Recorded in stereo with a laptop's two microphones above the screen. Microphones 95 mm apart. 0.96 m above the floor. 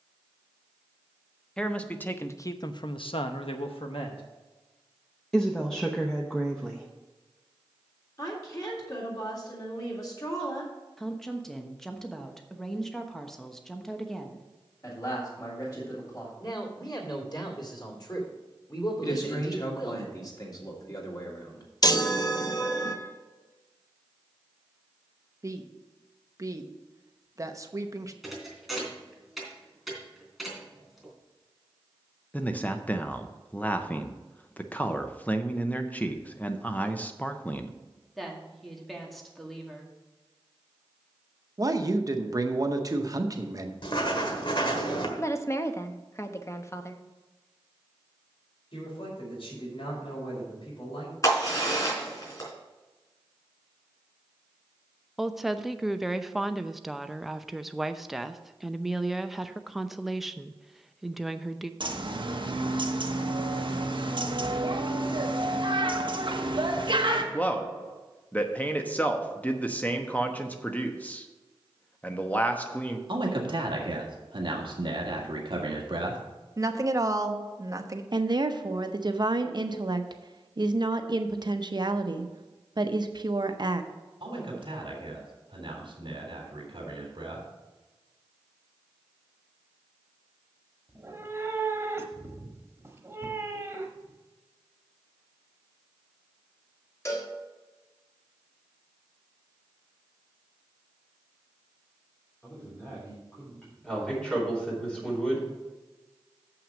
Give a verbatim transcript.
Care must be taken to keep them from the sun, or they will ferment. Isabel shook her head gravely. I can't go to Boston and leave Estralla. Hump jumped in, jumped about, arranged our parcels, jumped out again. At last, my wretched little clock. Now, we have no doubt this is all true. We will believe it. It is strange how quiet these things look the other way around. Beat. Beat. That sweeping... Sh Then they sat down, laughing, the color flaming in their cheeks and eyes sparkling. Then he advanced the lever. Why you didn't bring one or two hunting men? Let us marry then, cried the grandfather. He reflected that she did not know whether the people liked... Old Sedley grew very fond of his daughter after his wife's death, and Amelia had her consolation in doing her duty. Flow, that pain itself did the same conscience produce. And the last gleam... I'll make up Tad, I guess, announced Ned after recovering his breath. Nothing at all, nothing. And therefore the divine intellect is not in potentiality, but is pure act. I'll make up Tad, I guess, announced Ned after recovering his breath. Other than that, he couldn't... Our big trouble said Miss Woodward.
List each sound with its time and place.
1.6 s a man speaking: 10° left (ahead or behind), 1.1 m; by 4.2 s 65° left (ahead or behind), 1.1 m
5.3 s a woman speaking: 5° left (ahead or behind), 0.6 m
8.2 s a woman speaking: 40° left (ahead or behind), 2 m
11.0 s a woman speaking: 5° left (ahead or behind), 1.0 m
14.8 s a man speaking: 40° left (ahead or behind), 2 m
16.4 s a man speaking: 45° left (ahead or behind), 2.5 m
19.0 s a man speaking: 40° left (ahead or behind), 1.9 m
21.8 s a chime: 40° left (ahead or behind), 0.6 m
25.4 s a woman speaking: 35° right (ahead or behind), 1.0 m
28.2 s a thud: centre (ahead or behind), 3 m
32.3 s a man speaking: 15° left (ahead or behind), 0.8 m
38.2 s a woman speaking: centre (ahead or behind), 2 m
41.6 s a man speaking: 40° right (ahead or behind), 0.7 m
43.8 s writing: 60° left (ahead or behind), 1.5 m
45.2 s a woman speaking: 30° left (ahead or behind), 0.9 m
48.7 s a man speaking: 65° left (ahead or behind), 4 m
51.2 s a crack: 35° left (ahead or behind), 3.5 m
55.2 s a woman speaking: centre (ahead or behind), 0.6 m
61.8 s a bird: 55° right (ahead or behind), 1.0 m
67.3 s a man speaking: 15° left (ahead or behind), 1.0 m
73.1 s a man speaking: 55° right (ahead or behind), 1.7 m
76.6 s a woman speaking: 35° right (ahead or behind), 1.0 m
78.1 s a woman speaking: 50° right (ahead or behind), 0.6 m
84.2 s a man speaking: 60° right (ahead or behind), 3 m
90.9 s a cat meowing: 25° right (ahead or behind), 0.9 m
97.0 s a cowbell: 30° left (ahead or behind), 1.2 m
102.4 s a man speaking: 20° left (ahead or behind), 3.5 m
103.8 s a man speaking: 10° left (ahead or behind), 4.5 m